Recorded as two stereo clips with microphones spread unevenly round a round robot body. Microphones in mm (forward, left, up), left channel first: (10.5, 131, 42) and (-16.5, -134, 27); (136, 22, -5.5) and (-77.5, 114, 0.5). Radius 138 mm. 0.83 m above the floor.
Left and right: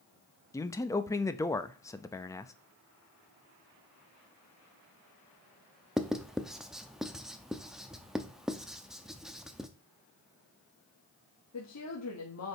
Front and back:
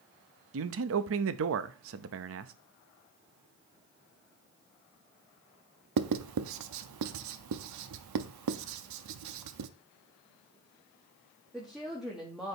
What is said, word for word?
Do you intend opening the door? Said the Baroness. The children and Ma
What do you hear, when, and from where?
0.5 s a man speaking: 165° left, 0.6 m
6.0 s writing: 175° left, 0.5 m
11.5 s a woman speaking: 70° left, 1.7 m